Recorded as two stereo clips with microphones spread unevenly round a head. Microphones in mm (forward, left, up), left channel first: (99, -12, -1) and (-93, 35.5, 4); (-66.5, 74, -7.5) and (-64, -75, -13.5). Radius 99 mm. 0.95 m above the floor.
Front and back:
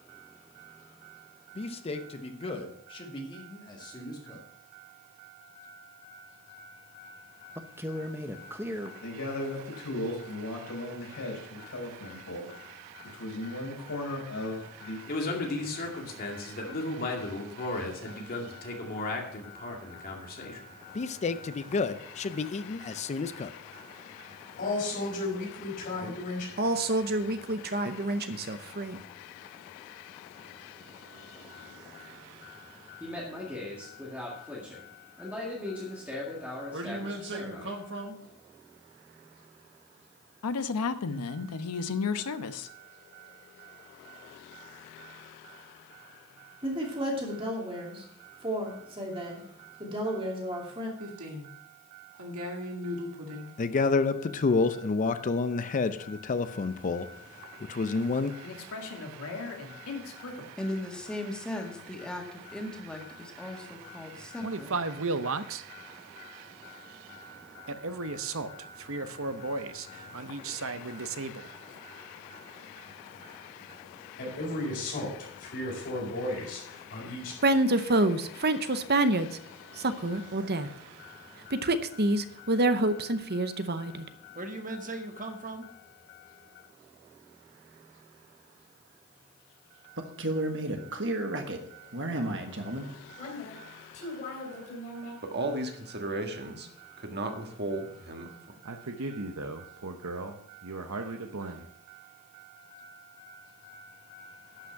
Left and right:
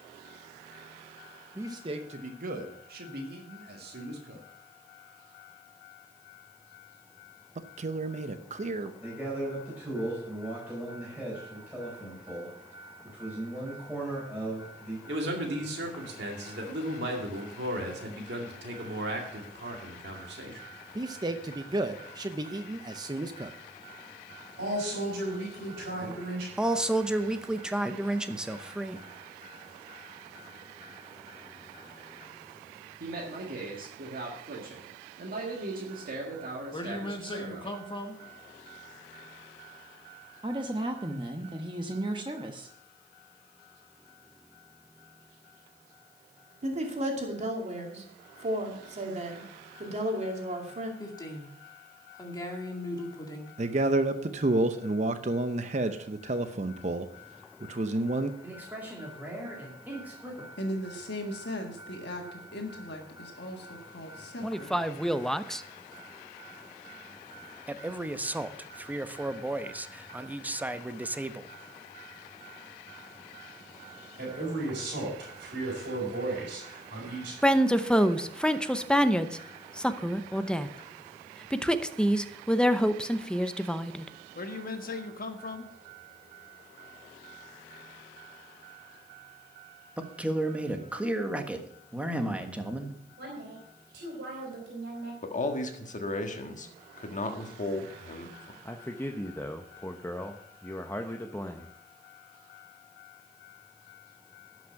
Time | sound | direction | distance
1.6 | a man speaking | 30° right | 0.8 m
7.5 | a man speaking | 115° right | 0.8 m
9.0 | a man speaking | 5° right | 4.5 m
15.1 | a man speaking | 60° right | 2.5 m
20.9 | a man speaking | 40° right | 0.5 m
24.6 | a man speaking | 55° right | 4.5 m
26.6 | a man speaking | 170° right | 0.7 m
33.0 | a man speaking | 110° right | 1.9 m
36.7 | a man speaking | 145° left | 1.7 m
40.4 | a woman speaking | 20° right | 0.9 m
46.6 | a woman speaking | 130° right | 2.5 m
51.0 | a woman speaking | 155° left | 2 m
53.6 | a man speaking | 55° right | 0.7 m
58.4 | a man speaking | 10° right | 2.5 m
60.6 | a woman speaking | 70° left | 1.8 m
64.4 | a man speaking | straight behind | 0.7 m
67.7 | a man speaking | 170° right | 0.8 m
74.2 | a man speaking | 50° right | 5 m
77.4 | a woman speaking | 175° left | 0.7 m
84.3 | a man speaking | 115° left | 1.2 m
90.0 | a man speaking | 170° right | 1.5 m
93.2 | a woman speaking | 70° right | 4 m
95.2 | a man speaking | 125° left | 1.5 m
98.7 | a man speaking | 165° left | 0.8 m